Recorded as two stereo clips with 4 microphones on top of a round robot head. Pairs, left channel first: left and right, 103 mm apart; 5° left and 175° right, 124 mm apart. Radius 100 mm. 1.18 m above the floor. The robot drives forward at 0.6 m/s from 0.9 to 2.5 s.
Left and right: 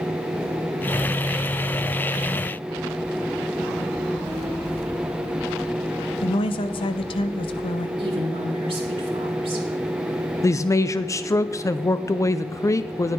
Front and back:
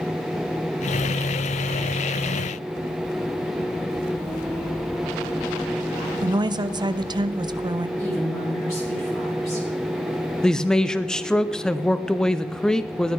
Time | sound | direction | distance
6.2 | a woman speaking | 130° left | 0.8 m
8.0 | a woman speaking | 65° right | 5 m
10.4 | a man speaking | 85° left | 0.6 m